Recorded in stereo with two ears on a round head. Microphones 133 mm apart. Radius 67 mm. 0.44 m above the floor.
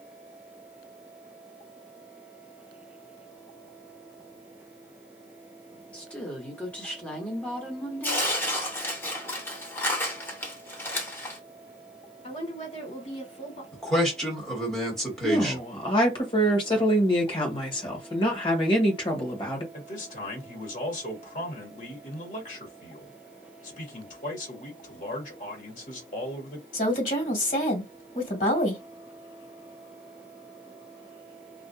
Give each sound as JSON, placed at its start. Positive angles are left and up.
{"t": 5.9, "sound": "a woman speaking", "side_deg": 10, "distance_m": 1.1}
{"t": 8.0, "sound": "tearing paper", "side_deg": 15, "distance_m": 0.7}
{"t": 12.2, "sound": "a woman speaking", "side_deg": 45, "distance_m": 1.9}
{"t": 13.7, "sound": "a man speaking", "side_deg": 5, "distance_m": 1.4}
{"t": 15.2, "sound": "a woman speaking", "side_deg": 35, "distance_m": 1.3}
{"t": 19.7, "sound": "a man speaking", "side_deg": 55, "distance_m": 1.6}
{"t": 26.7, "sound": "a woman speaking", "side_deg": 55, "distance_m": 1.7}